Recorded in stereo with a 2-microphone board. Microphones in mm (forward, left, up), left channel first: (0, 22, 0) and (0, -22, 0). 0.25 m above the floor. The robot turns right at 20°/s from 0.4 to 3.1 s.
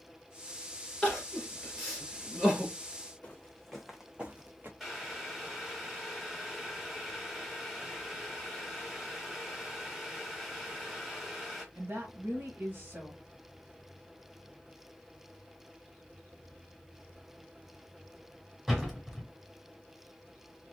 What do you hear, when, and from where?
1.0 s crying: 10° left (ahead or behind), 1.9 m; by 2.7 s 20° right (ahead or behind), 1.9 m
3.2 s footsteps: 25° left (ahead or behind), 0.9 m; by 4.7 s 45° right (ahead or behind), 0.9 m
4.8 s boiling: 5° right (ahead or behind), 1.1 m
11.8 s a woman speaking: 35° right (ahead or behind), 1.1 m
18.7 s a door slam: 10° right (ahead or behind), 1.4 m